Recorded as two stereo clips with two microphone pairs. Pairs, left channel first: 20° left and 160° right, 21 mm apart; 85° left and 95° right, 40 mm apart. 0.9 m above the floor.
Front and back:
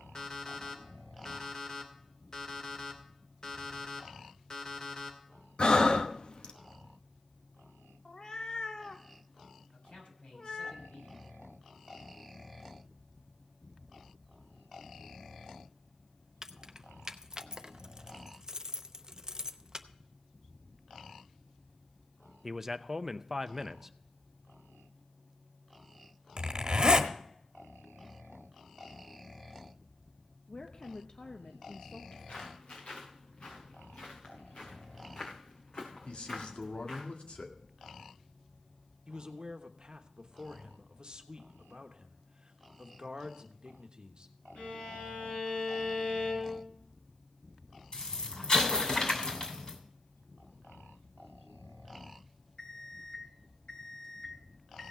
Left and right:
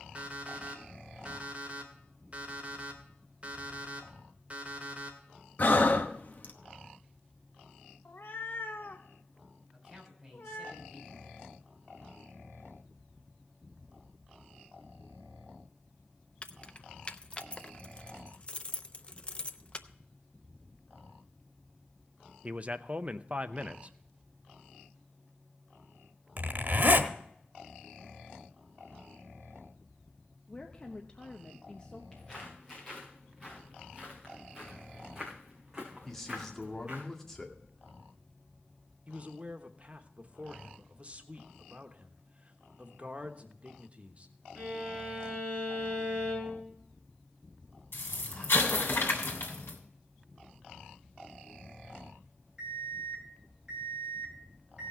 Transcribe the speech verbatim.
He was at home in five minutes. Where can retirement be sold? He sees the rod and lifts it. He was aware of a path before him, of a suite about him, of guards and dignities.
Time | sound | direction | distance
0.1 | an alarm clock | 40° right | 2.0 m
5.6 | breathing | 50° left | 0.9 m
8.1 | a cat meowing | 65° left | 0.7 m
9.7 | a man speaking | 10° right | 6 m
16.4 | keys jangling | 145° left | 0.6 m
22.4 | a man speaking | 95° right | 0.6 m
26.4 | a zipper | 120° right | 1.1 m
30.5 | a woman speaking | 25° left | 0.9 m
32.1 | footsteps | 10° left | 6.5 m
36.0 | a man speaking | 5° left | 2 m
39.1 | a man speaking | 140° right | 1.2 m
44.5 | a violin | straight ahead | 8 m
47.9 | an explosion | 65° left | 3 m
52.6 | an alarm clock | 25° right | 3.5 m